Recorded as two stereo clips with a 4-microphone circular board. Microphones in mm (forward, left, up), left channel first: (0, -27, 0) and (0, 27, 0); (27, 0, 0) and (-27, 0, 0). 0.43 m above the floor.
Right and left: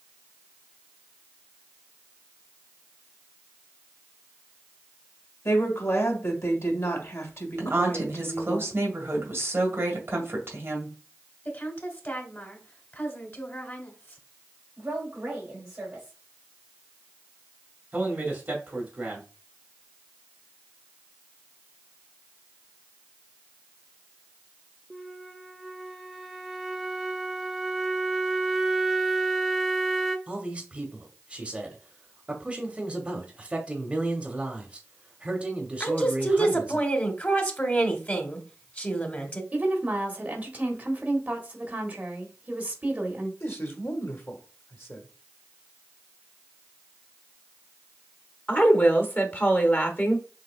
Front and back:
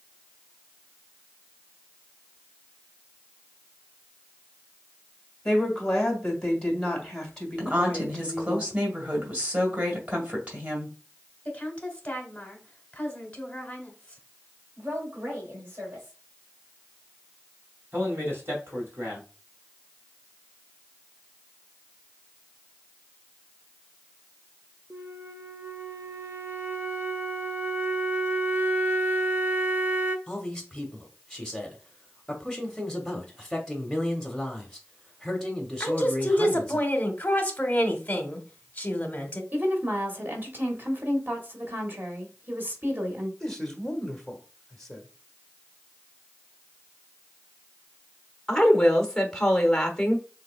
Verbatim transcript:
They were glad that they did not have to be An aunt in his anymore. Close neighborhood was so great a comfort to him. The Countess Dagmar, cousin to Her Highness. Grown gray in his service. Helen made a step towards Gran. All these people, she said, are pushing things about, affecting millions of lives, hurting and disordering. I'm just too disappointed and cross for anything, she lamented. Even if Miles had entertained comforting thoughts to the contrary, he was speedily un- This is wonderful, I said. I will, said Polly, laughing.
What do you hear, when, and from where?
5.5 s a woman speaking: 75° right, 2.5 m
7.6 s a woman speaking: 120° left, 2.0 m
11.4 s a woman speaking: 60° right, 1.7 m
14.8 s a woman speaking: 135° left, 2.5 m
17.9 s a man speaking: 145° left, 2.5 m
24.9 s a flute: 175° left, 0.6 m
30.3 s a man speaking: 75° left, 1.0 m
35.8 s a woman speaking: 45° right, 1.2 m
39.5 s a woman speaking: 145° left, 1.6 m
43.4 s a man speaking: 75° right, 1.4 m
48.5 s a woman speaking: 65° right, 1.0 m